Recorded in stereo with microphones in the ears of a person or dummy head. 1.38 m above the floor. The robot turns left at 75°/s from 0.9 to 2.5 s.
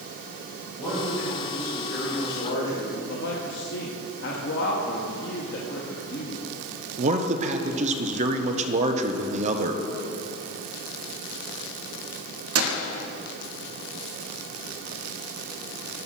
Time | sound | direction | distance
0.7 | a man speaking | 175° left | 4.5 m
3.1 | a man speaking | 60° left (ahead or behind) | 1.3 m
7.0 | a man speaking | 45° right (ahead or behind) | 1.0 m
12.6 | a gunshot | 75° right (ahead or behind) | 1.3 m